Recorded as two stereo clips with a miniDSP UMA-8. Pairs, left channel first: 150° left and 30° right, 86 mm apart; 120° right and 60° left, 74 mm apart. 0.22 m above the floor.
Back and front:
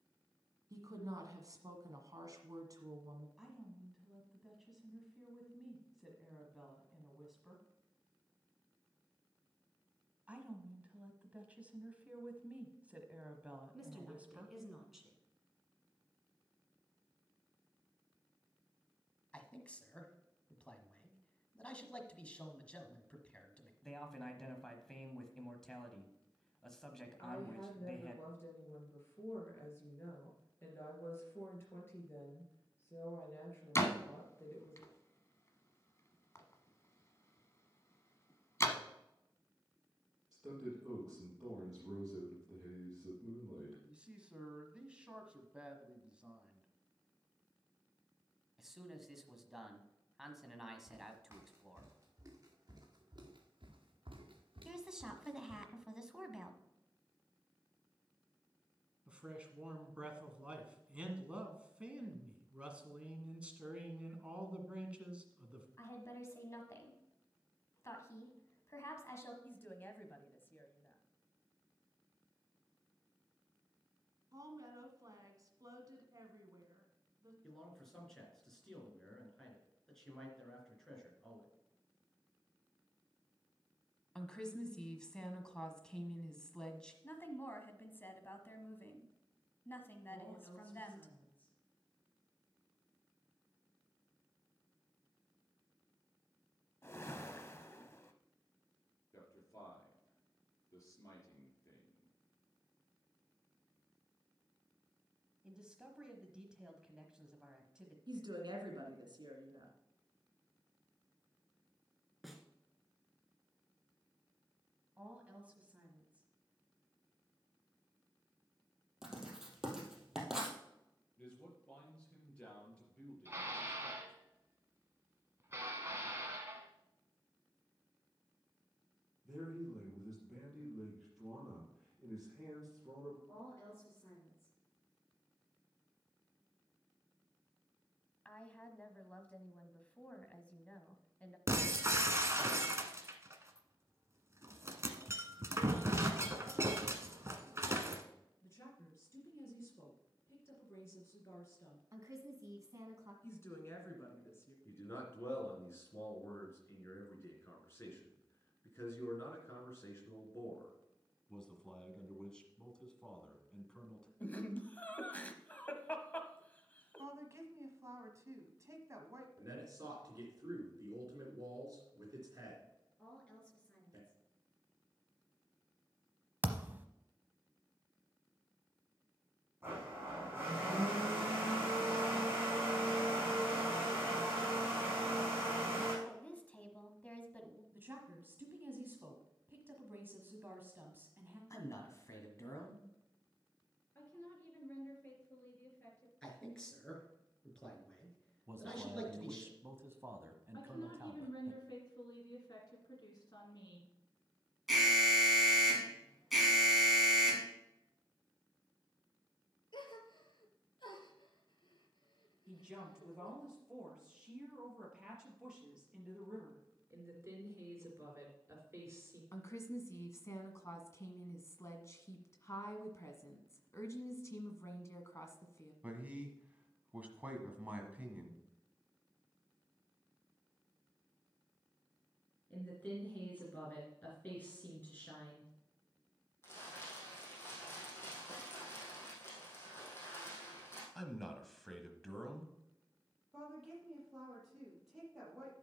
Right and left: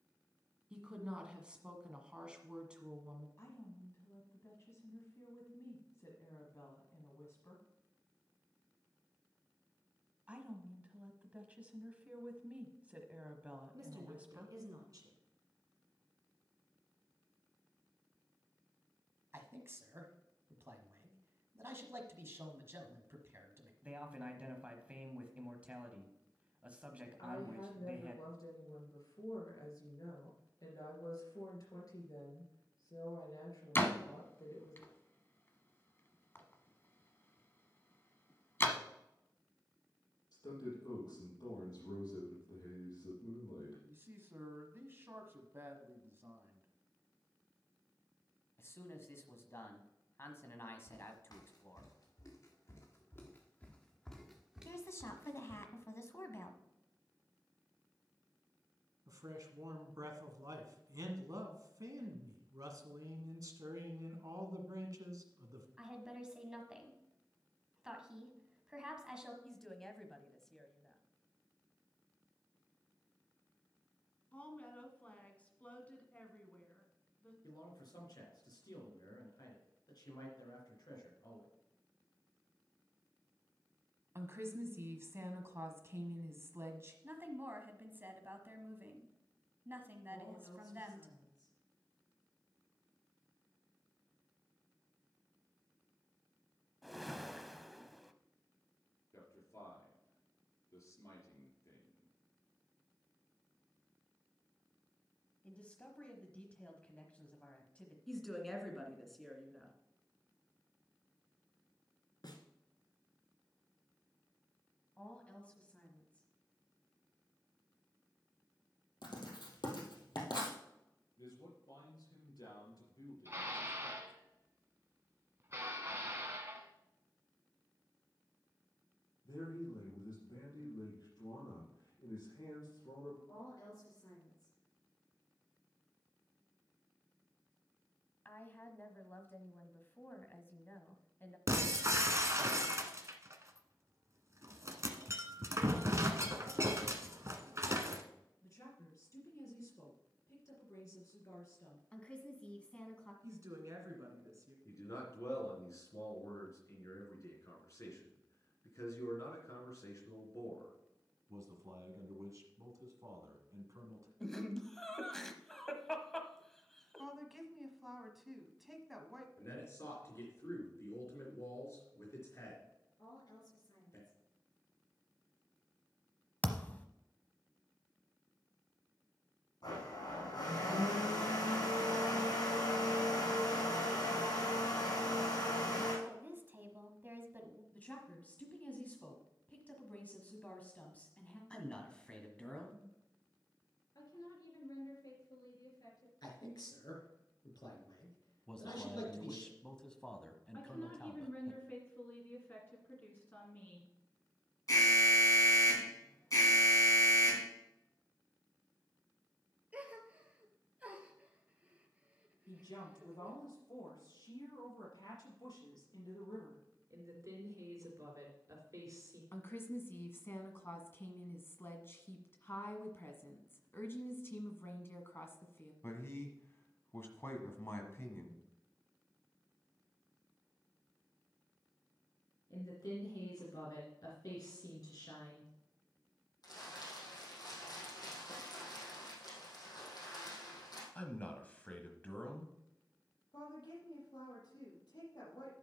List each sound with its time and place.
0.7 s a woman speaking: 10° right, 1.6 m
3.4 s a woman speaking: 115° right, 1.4 m
10.3 s a woman speaking: 20° left, 1.1 m
13.7 s a woman speaking: 55° left, 2.5 m
19.3 s a man speaking: 85° left, 1.2 m
23.8 s a man speaking: 80° left, 1.0 m
27.2 s a woman speaking: 150° right, 3.5 m
33.8 s a door slam: 170° right, 1.0 m
40.3 s a man speaking: 115° right, 4.5 m
43.9 s a man speaking: 40° left, 1.1 m
48.6 s a man speaking: 110° right, 1.3 m
50.9 s footsteps: 100° right, 4 m; by 55.6 s 5° left, 2.5 m
54.6 s a woman speaking: 110° right, 1.2 m
59.1 s a man speaking: 45° left, 1.6 m
65.8 s a woman speaking: 130° left, 1.6 m
69.4 s a woman speaking: 165° left, 1.0 m
74.3 s a woman speaking: 55° right, 1.5 m
77.4 s a man speaking: 125° right, 3.5 m
84.2 s a woman speaking: 75° left, 1.4 m
87.0 s a woman speaking: 100° left, 1.2 m
90.1 s a woman speaking: 140° right, 2.5 m
96.8 s a whoosh: 150° left, 0.6 m
99.1 s a man speaking: 160° right, 3.5 m
105.4 s a man speaking: 90° right, 1.1 m
108.1 s a woman speaking: 30° right, 2 m
112.2 s a snare drum: 120° right, 1.2 m
115.0 s a woman speaking: 75° right, 1.4 m
119.0 s writing: 115° right, 2.5 m
121.2 s a man speaking: 135° right, 4.5 m
123.2 s dishes clattering: 20° left, 1.3 m
129.2 s a man speaking: 115° right, 4.5 m
133.3 s a woman speaking: 150° right, 4.5 m
138.2 s a woman speaking: 150° right, 1.1 m
141.5 s breaking glass: 20° left, 1.0 m
148.4 s a woman speaking: 155° right, 3 m
151.9 s a woman speaking: 50° right, 2 m
153.2 s a woman speaking: 95° left, 2.5 m
154.7 s a man speaking: 155° right, 3 m
161.3 s a man speaking: 70° left, 1.9 m
164.2 s laughter: 165° left, 1.1 m
167.0 s a woman speaking: 25° right, 1.4 m
169.4 s a man speaking: 85° right, 3 m
173.0 s a woman speaking: 135° right, 3.5 m
176.4 s a thud: 75° right, 0.7 m
179.6 s a blender: 95° right, 5 m
186.1 s a woman speaking: 90° left, 1.2 m
187.7 s a woman speaking: 70° right, 1.6 m
191.5 s a man speaking: 170° left, 2.0 m
193.9 s a woman speaking: 145° right, 5 m
196.2 s a man speaking: 130° right, 4 m
198.5 s a man speaking: 50° right, 1.1 m
200.5 s a woman speaking: 175° right, 2 m
204.7 s an alarm: 120° right, 3 m
209.7 s a gasp: 130° left, 1.3 m
212.5 s a woman speaking: 110° right, 4 m
216.9 s a woman speaking: 25° left, 3.5 m
219.3 s a woman speaking: 165° right, 1.5 m
225.8 s a man speaking: 90° right, 1.5 m
232.5 s a woman speaking: 145° right, 3 m
236.4 s crumpling: 150° right, 3 m
240.9 s a man speaking: 125° right, 1.1 m
243.3 s a woman speaking: 115° right, 5.5 m